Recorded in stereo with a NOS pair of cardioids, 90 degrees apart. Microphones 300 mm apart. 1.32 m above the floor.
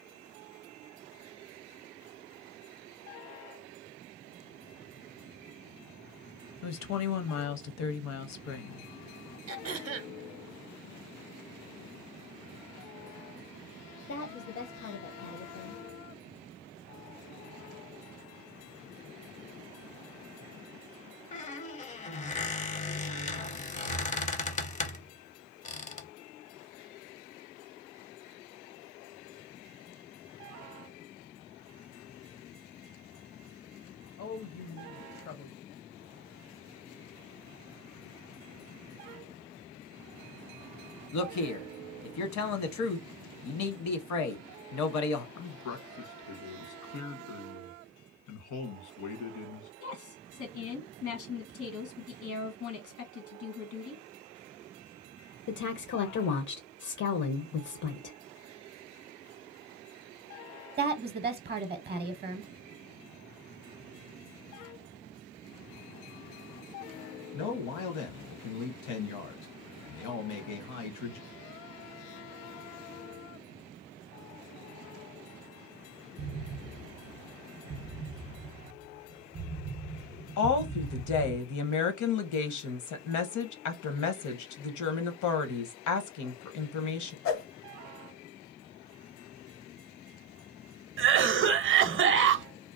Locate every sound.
6.6 s a woman speaking: 60° left, 0.7 m
9.5 s throat clearing: 50° right, 0.6 m
14.1 s a woman speaking: 50° left, 0.7 m
21.3 s a squeak: 25° left, 0.5 m
34.2 s a woman speaking: 50° left, 0.7 m
41.1 s a man speaking: 60° left, 0.9 m
45.4 s a man speaking: 65° left, 1.1 m
49.8 s a woman speaking: 65° left, 1.0 m
55.5 s a woman speaking: 70° left, 0.7 m
60.8 s a woman speaking: 35° right, 0.7 m
67.3 s a man speaking: 70° left, 0.9 m
76.2 s an explosion: 45° right, 0.5 m
80.4 s a woman speaking: 70° left, 0.9 m
87.2 s a whoosh: 45° left, 0.7 m
91.0 s a cough: 40° right, 0.6 m